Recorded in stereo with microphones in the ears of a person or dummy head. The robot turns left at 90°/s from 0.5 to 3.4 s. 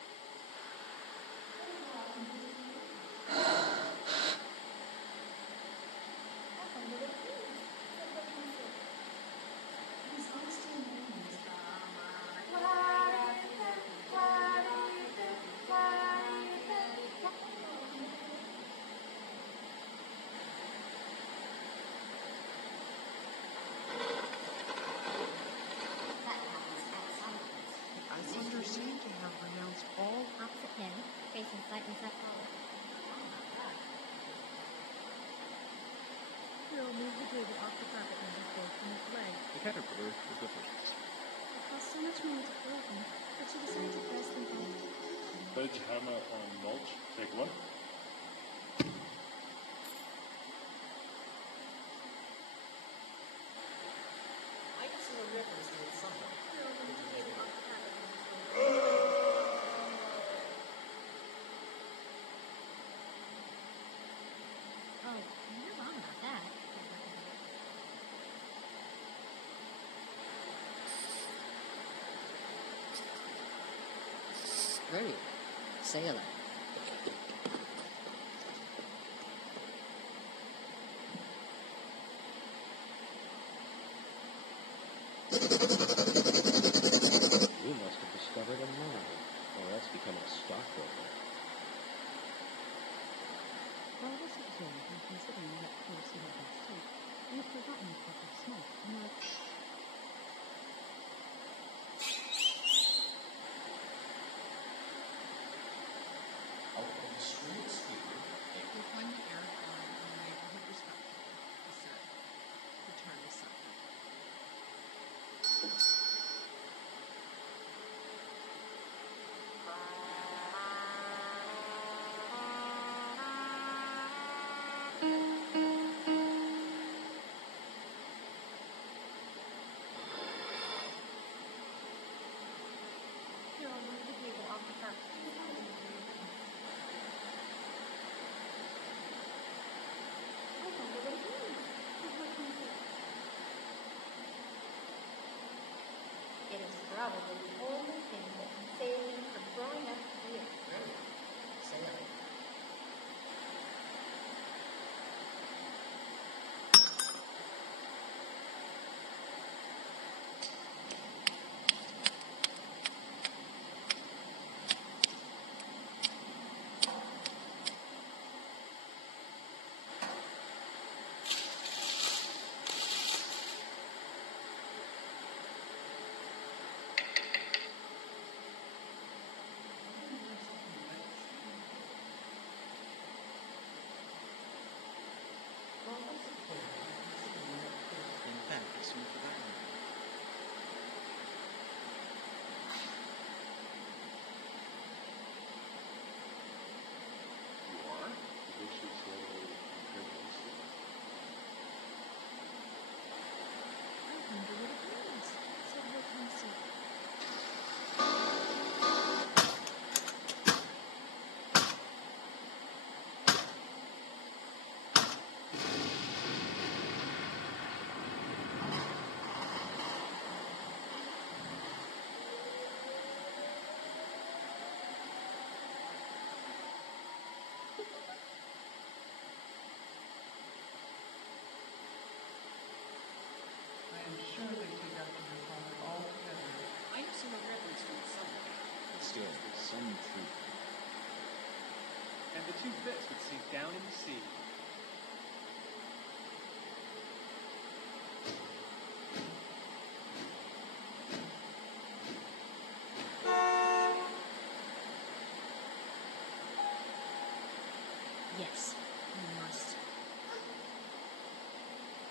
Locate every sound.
1.6 s a woman speaking: 130° right, 7.5 m; by 3.2 s 85° left, 7.5 m
3.3 s breathing: 35° right (ahead or behind), 0.9 m; by 4.5 s 25° right (ahead or behind), 0.9 m
6.6 s a woman speaking: 5° right (ahead or behind), 6 m
10.1 s a woman speaking: 50° right (ahead or behind), 9 m
11.5 s singing: 70° left (ahead or behind), 0.8 m
17.4 s a woman speaking: 45° right (ahead or behind), 5 m
23.6 s crushing: 5° right (ahead or behind), 2 m
26.2 s a woman speaking: 15° right (ahead or behind), 9.5 m
27.9 s a woman speaking: 90° left, 1.0 m
30.4 s a woman speaking: 5° right (ahead or behind), 1.5 m
32.2 s a woman speaking: 80° left, 5 m
36.7 s a woman speaking: 50° left (ahead or behind), 0.8 m
39.5 s a man speaking: 15° left (ahead or behind), 0.9 m
41.5 s a woman speaking: 50° right (ahead or behind), 1.0 m
43.7 s a guitar: 20° left (ahead or behind), 4.5 m
45.6 s hammering: 35° left (ahead or behind), 2 m
49.9 s a dropped coin: 5° left (ahead or behind), 1.0 m
54.8 s a man speaking: 40° left (ahead or behind), 4 m
56.5 s a woman speaking: 65° right (ahead or behind), 3 m
58.5 s a shout: 35° left (ahead or behind), 5 m
65.0 s a woman speaking: 60° right (ahead or behind), 0.9 m
70.9 s a hiss: 60° right (ahead or behind), 0.8 m
74.9 s a man speaking: 25° left (ahead or behind), 0.5 m
76.8 s footsteps: 55° right (ahead or behind), 2.5 m; by 79.7 s 50° right (ahead or behind), 5 m
81.1 s a thud: 25° right (ahead or behind), 4.5 m
85.3 s writing: 20° left (ahead or behind), 0.7 m
87.6 s a man speaking: 25° left (ahead or behind), 1.0 m
94.0 s a woman speaking: 30° left (ahead or behind), 0.5 m
99.2 s a bell: 10° left (ahead or behind), 9.5 m
102.0 s a siren: 20° left (ahead or behind), 2.5 m; by 103.1 s 50° left (ahead or behind), 2.5 m
106.8 s a man speaking: 30° right (ahead or behind), 6.5 m
108.7 s a woman speaking: 55° left (ahead or behind), 1.7 m
115.4 s a doorbell: 20° right (ahead or behind), 0.9 m
119.7 s a trumpet: 10° left (ahead or behind), 1.9 m
125.0 s a piano: 65° right (ahead or behind), 2.5 m
129.9 s dishes clattering: 5° right (ahead or behind), 3 m
133.6 s a woman speaking: 10° right (ahead or behind), 3 m
135.1 s a woman speaking: 75° left (ahead or behind), 6 m
140.6 s a woman speaking: 5° right (ahead or behind), 3.5 m
146.5 s a woman speaking: centre (ahead or behind), 5 m
150.7 s a man speaking: 70° right (ahead or behind), 6 m
156.7 s breaking glass: 55° left (ahead or behind), 0.7 m
160.4 s scissors: 45° right (ahead or behind), 0.7 m
166.9 s a cupboard door: 50° right (ahead or behind), 4.5 m
171.2 s crumpling: 30° left (ahead or behind), 4 m
177.0 s tapping: 40° left (ahead or behind), 1.0 m
179.8 s a man speaking: 60° right (ahead or behind), 8.5 m
185.8 s a woman speaking: 20° left (ahead or behind), 6 m
188.2 s a man speaking: 45° right (ahead or behind), 1.7 m
192.7 s a clap: 20° left (ahead or behind), 10 m
197.7 s a man speaking: 10° right (ahead or behind), 3 m
204.1 s a woman speaking: 55° left (ahead or behind), 1.2 m
207.2 s a chime: 30° left (ahead or behind), 3 m
209.4 s a door slam: 80° left, 1.0 m
215.5 s an explosion: 65° left (ahead or behind), 3 m
218.6 s crushing: 15° left (ahead or behind), 4.5 m
222.2 s an explosion: 75° left (ahead or behind), 8 m
227.8 s laughter: 20° left (ahead or behind), 3 m
233.9 s a woman speaking: 5° left (ahead or behind), 8 m
236.9 s a man speaking: 50° right (ahead or behind), 2.0 m
238.9 s a man speaking: 55° right (ahead or behind), 0.7 m
242.3 s a man speaking: 15° right (ahead or behind), 2 m
248.2 s a whoosh: 45° left (ahead or behind), 3 m
253.2 s a car horn: 85° left, 8 m
256.6 s a piano: 65° left (ahead or behind), 3.5 m
258.3 s a woman speaking: centre (ahead or behind), 0.9 m
260.3 s a gasp: 85° left, 5.5 m